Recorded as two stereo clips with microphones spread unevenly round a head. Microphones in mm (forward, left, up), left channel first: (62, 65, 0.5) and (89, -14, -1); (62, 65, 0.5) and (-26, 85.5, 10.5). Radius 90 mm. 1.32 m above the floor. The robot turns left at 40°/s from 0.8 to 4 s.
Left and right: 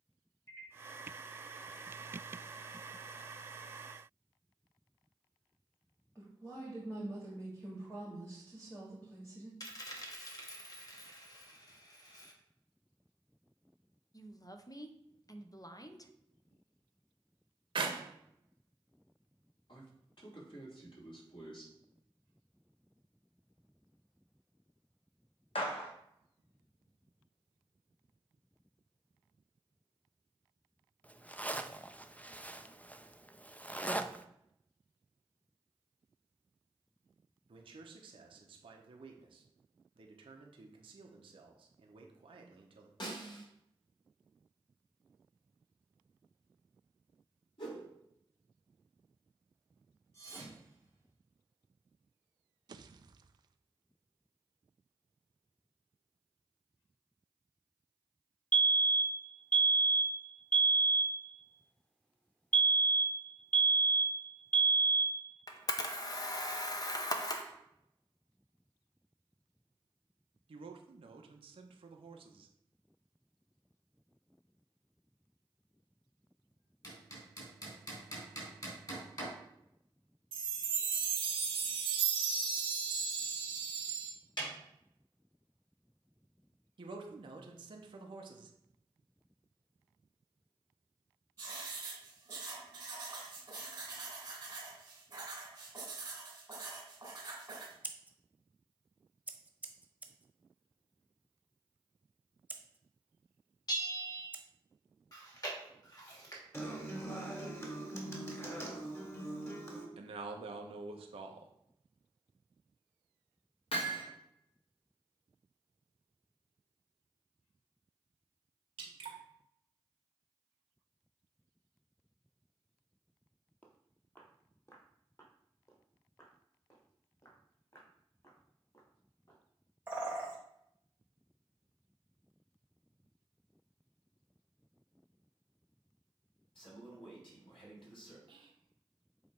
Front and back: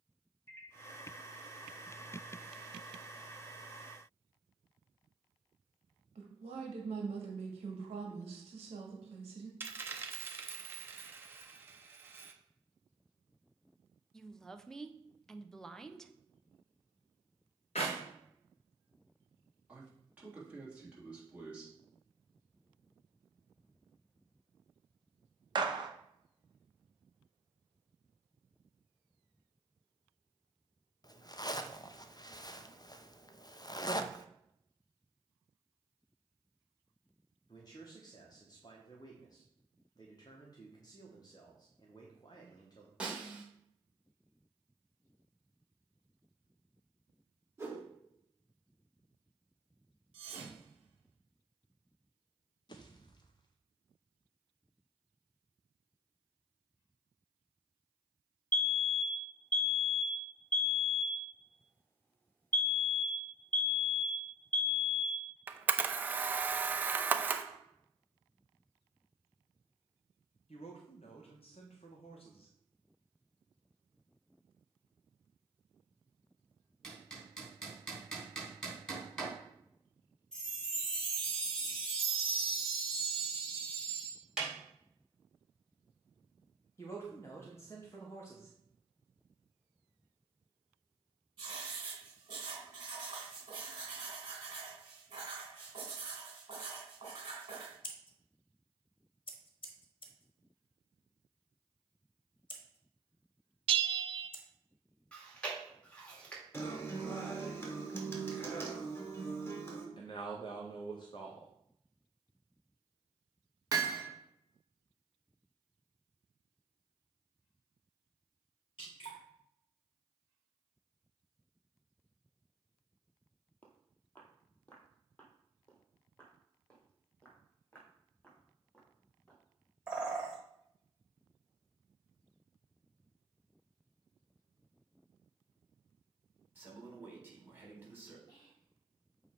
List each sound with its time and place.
0.5 s a microwave: 45° left, 2.0 m
6.2 s a woman speaking: 175° right, 1.8 m
9.6 s a dropped coin: 120° left, 0.8 m
14.1 s a woman speaking: 70° left, 0.8 m
17.8 s a clap: 55° right, 1.2 m
19.7 s a man speaking: 90° left, 3 m
25.6 s a gunshot: 130° left, 0.9 m
31.0 s a zipper: 35° left, 0.6 m
37.5 s a man speaking: 75° right, 1.1 m
43.0 s a snare drum: 90° left, 2.5 m
47.6 s a whoosh: 105° left, 3.5 m
50.1 s a thud: straight behind, 1.6 m
52.7 s a pop: 50° right, 0.5 m
58.5 s a fire alarm: 40° left, 1.5 m
65.5 s a camera shutter: 110° left, 0.6 m
70.5 s a man speaking: 65° right, 0.9 m
76.8 s hammering: 70° left, 3.5 m
80.3 s a chime: 95° right, 1.2 m
84.4 s a snare drum: 85° left, 3.5 m
86.8 s a man speaking: 80° right, 1.0 m
91.4 s writing: 140° right, 3 m
97.8 s scissors: straight ahead, 1.2 m
103.7 s a bell: 160° left, 0.6 m
105.1 s chewing: 65° left, 2.5 m
106.5 s a guitar: 50° left, 2 m
110.0 s a man speaking: 80° right, 0.9 m
113.7 s hammering: 120° left, 1.6 m
118.8 s dripping: 80° right, 1.7 m
123.6 s footsteps: 50° left, 1.5 m; by 129.4 s 65° left, 4.5 m
129.9 s a bird: 130° right, 1.2 m
136.6 s a man speaking: 100° left, 4 m
138.3 s whispering: 70° right, 1.2 m